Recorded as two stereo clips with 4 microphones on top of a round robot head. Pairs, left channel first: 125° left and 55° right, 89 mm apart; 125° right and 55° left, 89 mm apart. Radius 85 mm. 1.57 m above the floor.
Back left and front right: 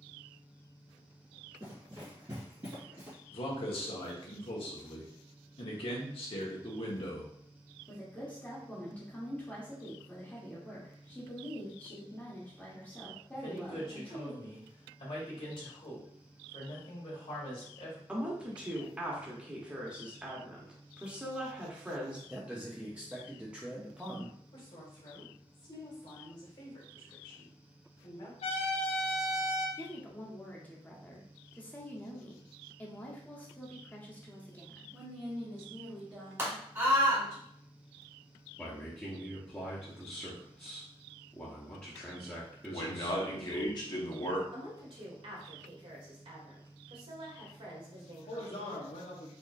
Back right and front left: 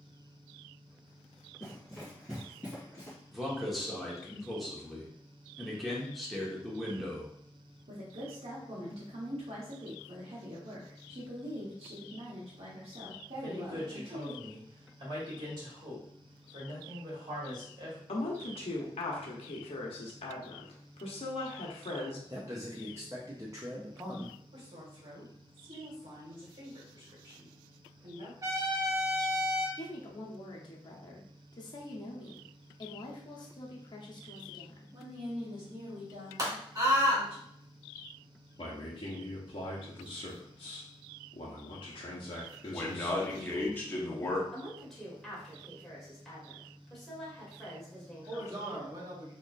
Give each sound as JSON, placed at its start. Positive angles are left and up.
{"t": 1.6, "sound": "running footsteps", "azimuth_deg": -45, "distance_m": 1.6}
{"t": 3.3, "sound": "a man speaking", "azimuth_deg": 145, "distance_m": 1.2}
{"t": 7.9, "sound": "a woman speaking", "azimuth_deg": 50, "distance_m": 1.2}
{"t": 13.3, "sound": "a man speaking", "azimuth_deg": 90, "distance_m": 1.9}
{"t": 18.1, "sound": "a woman speaking", "azimuth_deg": -135, "distance_m": 0.8}
{"t": 22.3, "sound": "a man speaking", "azimuth_deg": 10, "distance_m": 0.5}
{"t": 24.5, "sound": "a woman speaking", "azimuth_deg": 85, "distance_m": 1.8}
{"t": 28.4, "sound": "a trumpet", "azimuth_deg": 115, "distance_m": 0.6}
{"t": 29.8, "sound": "a woman speaking", "azimuth_deg": -165, "distance_m": 0.8}
{"t": 34.9, "sound": "a woman speaking", "azimuth_deg": 10, "distance_m": 0.9}
{"t": 36.4, "sound": "a scream", "azimuth_deg": 5, "distance_m": 2.0}
{"t": 38.6, "sound": "a man speaking", "azimuth_deg": -165, "distance_m": 0.8}
{"t": 42.7, "sound": "a man speaking", "azimuth_deg": 165, "distance_m": 1.0}
{"t": 44.5, "sound": "a woman speaking", "azimuth_deg": -40, "distance_m": 1.8}
{"t": 48.3, "sound": "a man speaking", "azimuth_deg": 110, "distance_m": 0.9}